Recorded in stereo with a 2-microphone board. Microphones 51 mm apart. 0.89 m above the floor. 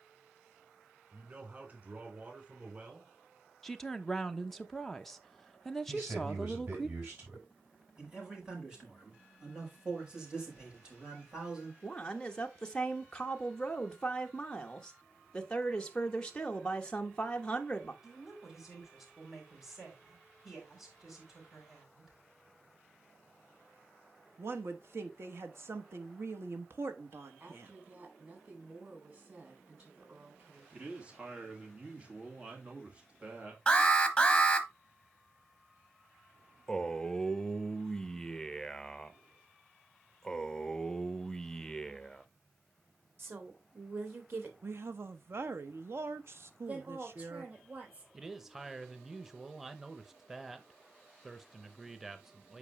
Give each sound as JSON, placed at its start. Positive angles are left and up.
{"t": 1.1, "sound": "a man speaking", "side_deg": -40, "distance_m": 3.5}
{"t": 3.6, "sound": "a woman speaking", "side_deg": 5, "distance_m": 0.7}
{"t": 5.9, "sound": "a man speaking", "side_deg": -60, "distance_m": 5.5}
{"t": 8.0, "sound": "a man speaking", "side_deg": -15, "distance_m": 4.0}
{"t": 11.8, "sound": "a woman speaking", "side_deg": 20, "distance_m": 1.3}
{"t": 18.0, "sound": "a woman speaking", "side_deg": -5, "distance_m": 4.5}
{"t": 24.4, "sound": "a woman speaking", "side_deg": -55, "distance_m": 1.2}
{"t": 27.4, "sound": "a woman speaking", "side_deg": -45, "distance_m": 4.5}
{"t": 30.7, "sound": "a man speaking", "side_deg": -20, "distance_m": 2.0}
{"t": 33.7, "sound": "an alarm", "side_deg": 20, "distance_m": 1.1}
{"t": 36.7, "sound": "a man speaking", "side_deg": 10, "distance_m": 0.6}
{"t": 43.2, "sound": "a woman speaking", "side_deg": -55, "distance_m": 2.0}
{"t": 44.6, "sound": "a woman speaking", "side_deg": -60, "distance_m": 0.8}
{"t": 46.7, "sound": "a woman speaking", "side_deg": -35, "distance_m": 4.5}
{"t": 48.1, "sound": "a man speaking", "side_deg": -5, "distance_m": 0.9}